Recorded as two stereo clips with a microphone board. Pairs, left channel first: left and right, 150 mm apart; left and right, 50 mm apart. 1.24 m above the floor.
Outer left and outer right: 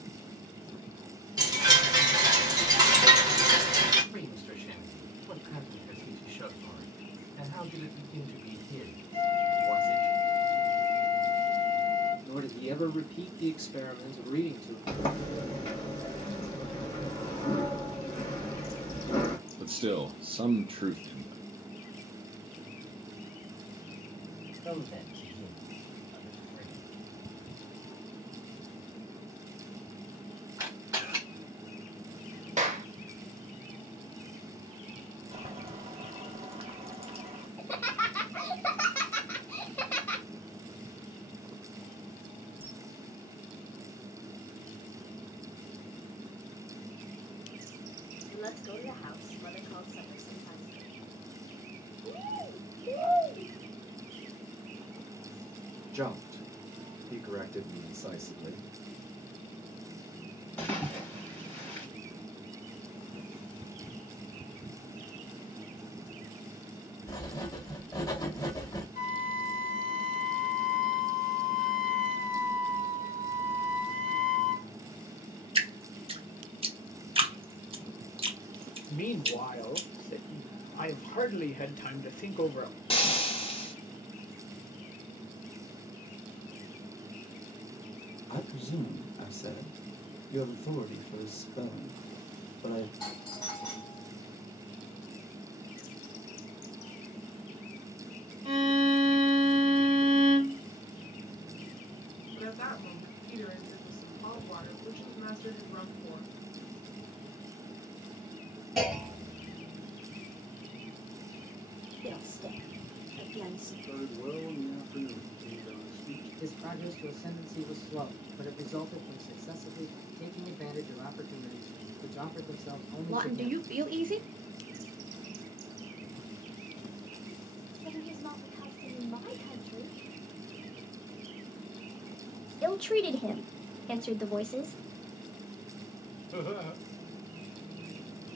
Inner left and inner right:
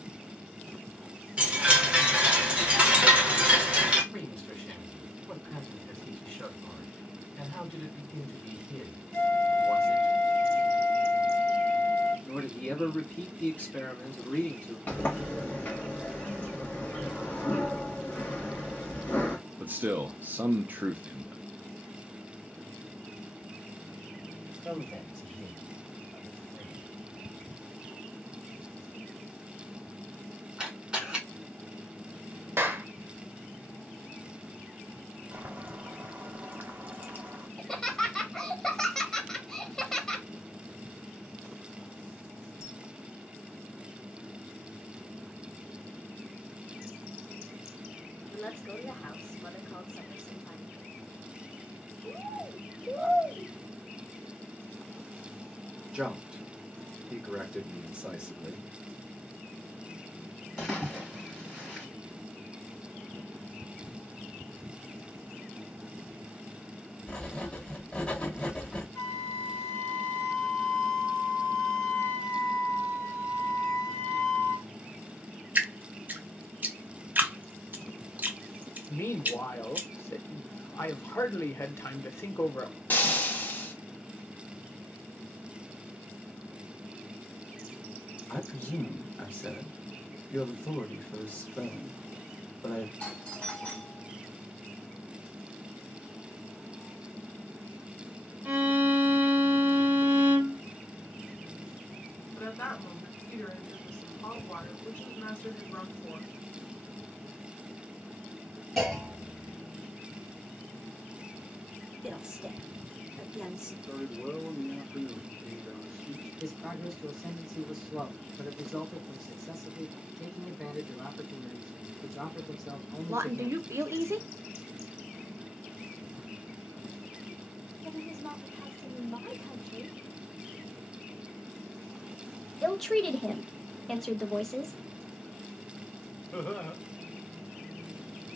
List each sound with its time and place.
1.4 s a chime: 25° right (ahead or behind), 1.0 m
4.1 s a man speaking: 10° left (ahead or behind), 2.5 m
9.1 s a flute: 25° left (ahead or behind), 3 m
12.2 s a man speaking: 35° left (ahead or behind), 2 m
14.9 s a sliding door: 35° left (ahead or behind), 1.6 m
19.6 s a man speaking: 35° right (ahead or behind), 0.5 m
24.6 s a man speaking: 10° left (ahead or behind), 2.5 m
30.6 s a camera shutter: 20° right (ahead or behind), 1.9 m
32.6 s a clap: 50° right (ahead or behind), 0.6 m
35.3 s boiling: 40° right (ahead or behind), 0.6 m
37.6 s laughter: 15° left (ahead or behind), 0.7 m
42.6 s a camera shutter: 15° right (ahead or behind), 1.0 m
48.3 s a woman speaking: 20° left (ahead or behind), 1.7 m
52.0 s a bird: 10° left (ahead or behind), 2.5 m
55.9 s a man speaking: 20° right (ahead or behind), 1.2 m
60.6 s a splash: 10° left (ahead or behind), 3 m
67.1 s writing: 25° left (ahead or behind), 1.1 m
69.0 s a flute: 75° left (ahead or behind), 0.9 m
75.5 s dripping: 40° right (ahead or behind), 0.6 m
78.9 s a man speaking: 60° left (ahead or behind), 0.7 m
82.9 s frying: 40° left (ahead or behind), 0.7 m
88.3 s a man speaking: 40° left (ahead or behind), 1.1 m
93.0 s a doorbell: 25° left (ahead or behind), 3 m
98.5 s a violin: 40° right (ahead or behind), 1.0 m
102.4 s a woman speaking: 65° left (ahead or behind), 1.0 m
108.8 s a clunk: centre (ahead or behind), 1.5 m
112.0 s a woman speaking: 10° right (ahead or behind), 2 m
113.8 s a man speaking: 10° left (ahead or behind), 1.6 m
116.4 s a man speaking: centre (ahead or behind), 1.2 m
123.1 s a woman speaking: 65° right (ahead or behind), 0.5 m
127.8 s a woman speaking: 5° left (ahead or behind), 1.9 m
132.6 s a woman speaking: 5° left (ahead or behind), 0.7 m
136.3 s laughter: 20° left (ahead or behind), 0.8 m